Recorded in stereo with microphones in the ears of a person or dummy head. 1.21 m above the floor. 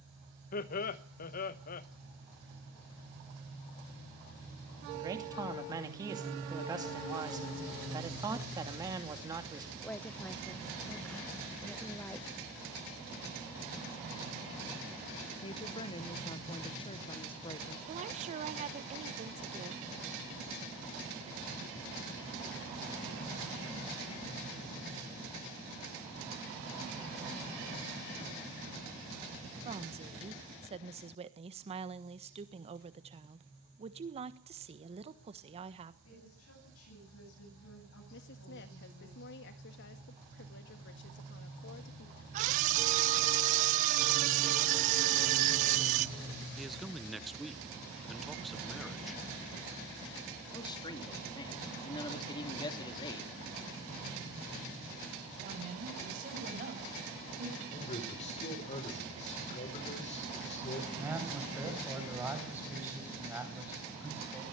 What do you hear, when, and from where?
0.5 s laughter: 50° left (ahead or behind), 1.0 m
4.9 s a man speaking: 20° right (ahead or behind), 2.5 m
9.8 s a woman speaking: 10° left (ahead or behind), 0.9 m
15.4 s a woman speaking: 30° left (ahead or behind), 0.9 m
17.9 s a woman speaking: 40° right (ahead or behind), 0.6 m
29.6 s a woman speaking: 30° right (ahead or behind), 1.4 m
36.0 s a woman speaking: 80° left, 9.5 m
38.1 s a woman speaking: 65° left (ahead or behind), 1.7 m
42.3 s a scream: 40° right (ahead or behind), 1.1 m
46.6 s a man speaking: centre (ahead or behind), 0.8 m
50.5 s a man speaking: 30° left (ahead or behind), 2.5 m
55.4 s a woman speaking: 45° right (ahead or behind), 8.5 m
57.7 s a man speaking: 35° left (ahead or behind), 5 m
61.0 s a man speaking: 10° right (ahead or behind), 5.5 m